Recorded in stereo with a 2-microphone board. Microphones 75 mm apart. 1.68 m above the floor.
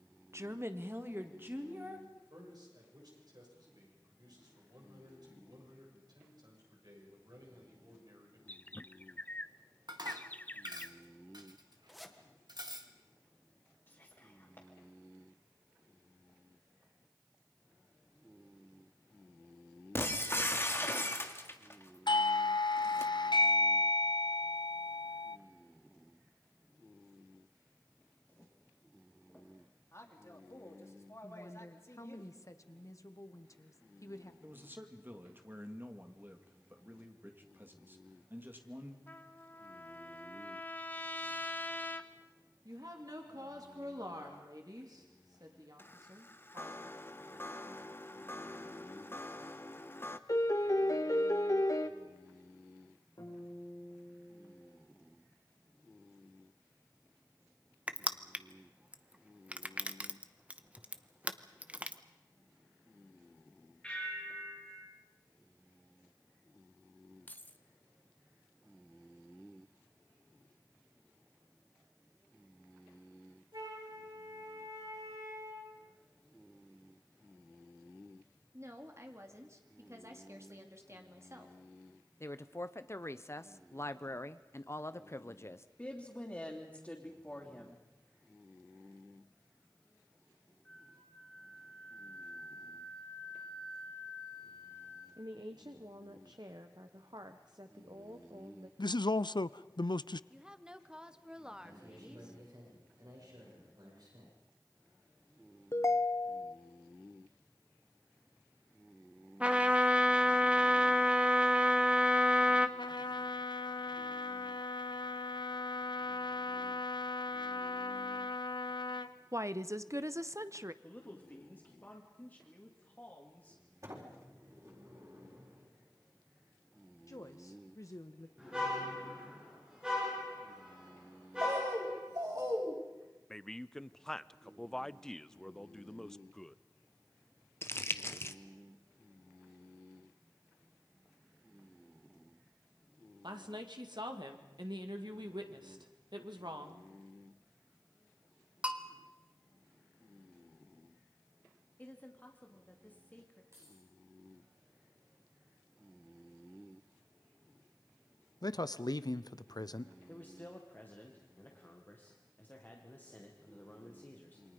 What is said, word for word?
German Hilliard Junior? The furnace at which the test was made produces from one hundred to one hundred ten tons per day when running on the ordinary agreement. I can tell a fool just as far away as I can see how you. Many such miserable winters he would have. There was a certain village where no one lived but really rich peasants, and just one. You have no cause for alarm, ladies, said the officer. No, I wasn't, because I scarcely understand myself. They were to forfeit their recess, library, and all other privileges. Bibbs went in and stood before him. In the ancient walnut chair by the hearth sat the old, old... This is also the most... Dist- you have no cause for alarm, ladies. And I assure you, understand. Why, it is as good as a century. The little fiends keep on pinching me with tongs. Joyce resumed with... Maybe you can plant a couple of ideas where they'll do the most good. Last night she saw him in the interview we witnessed. It was wrong. It is impossible that this sacred... Let us leave him for the present. There was still a president and a Congress, as there had been a Senate under the Roman Caesars.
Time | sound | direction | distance
0.3 | a woman speaking | 40° right (ahead or behind) | 0.9 m
2.1 | a man speaking | 65° right (ahead or behind) | 7 m
8.5 | a bird | 20° left (ahead or behind) | 0.5 m
9.9 | dishes clattering | 70° right (ahead or behind) | 1.8 m
11.9 | a zipper | centre (ahead or behind) | 1.8 m
13.9 | whispering | 35° left (ahead or behind) | 2.5 m
19.9 | breaking glass | 35° left (ahead or behind) | 1.6 m
22.1 | a doorbell | 85° left | 0.8 m
28.3 | footsteps | 30° left (ahead or behind) | 4 m
29.9 | a man speaking | 40° left (ahead or behind) | 3 m
31.2 | a woman speaking | 45° left (ahead or behind) | 1.4 m
34.4 | a man speaking | 25° right (ahead or behind) | 2 m
39.1 | a trumpet | 25° left (ahead or behind) | 1.1 m
42.6 | a woman speaking | 60° right (ahead or behind) | 2.5 m
45.8 | a chime | 30° left (ahead or behind) | 0.8 m
50.3 | a piano | 45° left (ahead or behind) | 1.4 m
53.2 | a guitar | 50° left (ahead or behind) | 6.5 m
57.9 | crushing | 20° right (ahead or behind) | 0.8 m
63.8 | a bell | 15° left (ahead or behind) | 7.5 m
67.3 | keys jangling | 25° left (ahead or behind) | 0.9 m
73.5 | a flute | 90° right | 9 m
78.5 | a woman speaking | 40° right (ahead or behind) | 2.5 m
82.2 | a woman speaking | 40° left (ahead or behind) | 0.7 m
85.8 | a woman speaking | 20° left (ahead or behind) | 3 m
90.7 | a flute | 15° left (ahead or behind) | 2.5 m
95.2 | a woman speaking | 70° right (ahead or behind) | 1.2 m
98.8 | a man speaking | 75° left (ahead or behind) | 0.5 m
100.3 | a woman speaking | 10° right (ahead or behind) | 1.3 m
101.6 | a man speaking | 65° right (ahead or behind) | 8 m
105.7 | a ringtone | 40° left (ahead or behind) | 0.7 m
109.4 | a trumpet | 15° right (ahead or behind) | 1.1 m
112.8 | a trumpet | 80° left | 0.8 m
119.3 | a woman speaking | 40° right (ahead or behind) | 0.7 m
120.8 | a man speaking | 25° left (ahead or behind) | 2 m
123.8 | a sliding door | 45° right (ahead or behind) | 4.5 m
127.1 | a woman speaking | 45° left (ahead or behind) | 0.9 m
128.4 | a car horn | 10° right (ahead or behind) | 8.5 m
131.4 | a bird | 55° right (ahead or behind) | 5 m
133.3 | a man speaking | 5° left (ahead or behind) | 0.5 m
137.6 | crumpling | 35° left (ahead or behind) | 0.9 m
143.2 | a woman speaking | 80° right | 2 m
148.6 | a bell | 15° right (ahead or behind) | 1.3 m
151.8 | a woman speaking | 25° left (ahead or behind) | 2.5 m
153.5 | keys jangling | 40° right (ahead or behind) | 9 m
158.4 | a man speaking | 60° left (ahead or behind) | 0.7 m
160.1 | a man speaking | 25° left (ahead or behind) | 1.8 m